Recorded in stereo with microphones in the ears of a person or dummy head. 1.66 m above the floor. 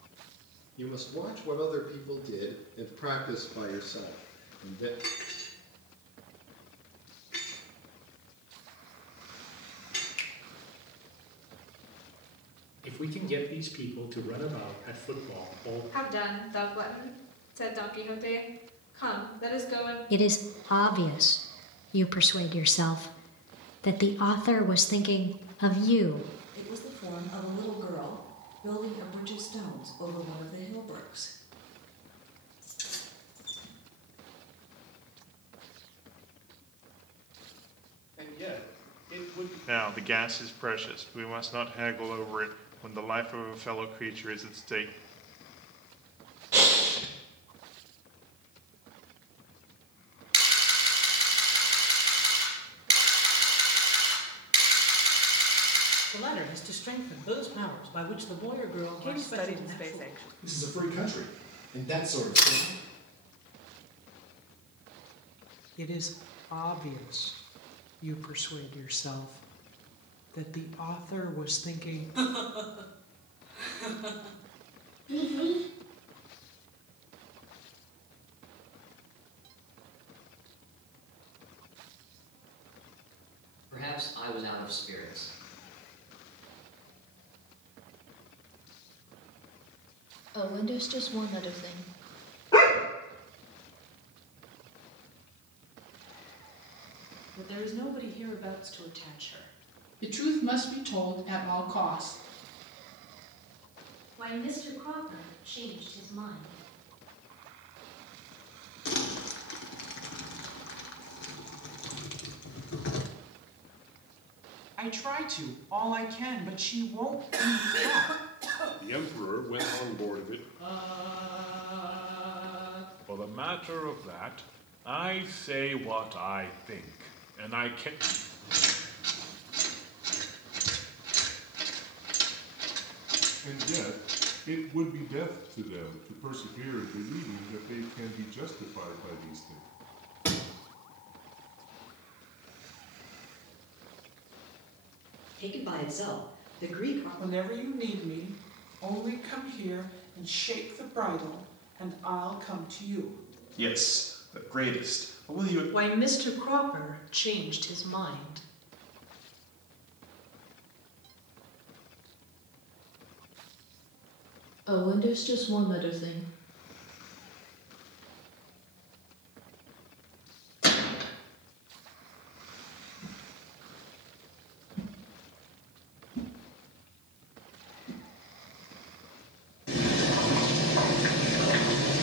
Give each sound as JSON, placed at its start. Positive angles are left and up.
{"t": 0.8, "sound": "a man speaking", "side_deg": 85, "distance_m": 3.0}
{"t": 5.0, "sound": "cutlery clinking", "side_deg": 60, "distance_m": 2.0}
{"t": 10.2, "sound": "a finger snap", "side_deg": 45, "distance_m": 1.0}
{"t": 12.8, "sound": "a man speaking", "side_deg": 75, "distance_m": 4.0}
{"t": 15.9, "sound": "a woman speaking", "side_deg": 70, "distance_m": 1.9}
{"t": 20.1, "sound": "a woman speaking", "side_deg": 65, "distance_m": 0.6}
{"t": 26.6, "sound": "a woman speaking", "side_deg": 35, "distance_m": 4.0}
{"t": 32.6, "sound": "keys jangling", "side_deg": 80, "distance_m": 3.5}
{"t": 38.2, "sound": "a man speaking", "side_deg": 25, "distance_m": 2.5}
{"t": 39.7, "sound": "a man speaking", "side_deg": 0, "distance_m": 0.5}
{"t": 46.5, "sound": "breathing", "side_deg": -10, "distance_m": 0.8}
{"t": 50.3, "sound": "a camera shutter", "side_deg": -25, "distance_m": 3.0}
{"t": 56.1, "sound": "a man speaking", "side_deg": 45, "distance_m": 1.5}
{"t": 59.0, "sound": "a woman speaking", "side_deg": 15, "distance_m": 0.6}
{"t": 60.4, "sound": "a man speaking", "side_deg": 35, "distance_m": 5.5}
{"t": 62.4, "sound": "a camera shutter", "side_deg": 55, "distance_m": 1.9}
{"t": 65.8, "sound": "a woman speaking", "side_deg": 55, "distance_m": 0.9}
{"t": 72.2, "sound": "laughter", "side_deg": 0, "distance_m": 3.5}
{"t": 75.1, "sound": "a child speaking", "side_deg": 55, "distance_m": 4.5}
{"t": 83.7, "sound": "a man speaking", "side_deg": 50, "distance_m": 4.5}
{"t": 90.3, "sound": "a woman speaking", "side_deg": 30, "distance_m": 1.7}
{"t": 92.5, "sound": "a dog barking", "side_deg": 30, "distance_m": 3.0}
{"t": 97.4, "sound": "a woman speaking", "side_deg": 35, "distance_m": 3.5}
{"t": 100.0, "sound": "a woman speaking", "side_deg": 40, "distance_m": 4.0}
{"t": 104.2, "sound": "a woman speaking", "side_deg": -5, "distance_m": 4.5}
{"t": 108.8, "sound": "crumpling", "side_deg": 65, "distance_m": 0.7}
{"t": 114.8, "sound": "a woman speaking", "side_deg": -10, "distance_m": 2.5}
{"t": 117.3, "sound": "a cough", "side_deg": -10, "distance_m": 1.1}
{"t": 118.8, "sound": "a man speaking", "side_deg": 35, "distance_m": 0.8}
{"t": 120.6, "sound": "singing", "side_deg": 45, "distance_m": 4.5}
{"t": 123.1, "sound": "a man speaking", "side_deg": -5, "distance_m": 0.7}
{"t": 128.0, "sound": "a squeak", "side_deg": -15, "distance_m": 1.0}
{"t": 133.4, "sound": "a man speaking", "side_deg": -45, "distance_m": 1.4}
{"t": 140.2, "sound": "a thud", "side_deg": 15, "distance_m": 1.9}
{"t": 145.4, "sound": "a man speaking", "side_deg": 65, "distance_m": 3.0}
{"t": 147.2, "sound": "a woman speaking", "side_deg": -25, "distance_m": 3.0}
{"t": 153.6, "sound": "a man speaking", "side_deg": 20, "distance_m": 1.8}
{"t": 155.7, "sound": "a woman speaking", "side_deg": 70, "distance_m": 1.8}
{"t": 164.7, "sound": "a woman speaking", "side_deg": 70, "distance_m": 1.3}
{"t": 170.6, "sound": "a gunshot", "side_deg": 60, "distance_m": 2.5}
{"t": 173.0, "sound": "a whoosh", "side_deg": 45, "distance_m": 2.5}
{"t": 179.7, "sound": "boiling", "side_deg": 85, "distance_m": 3.0}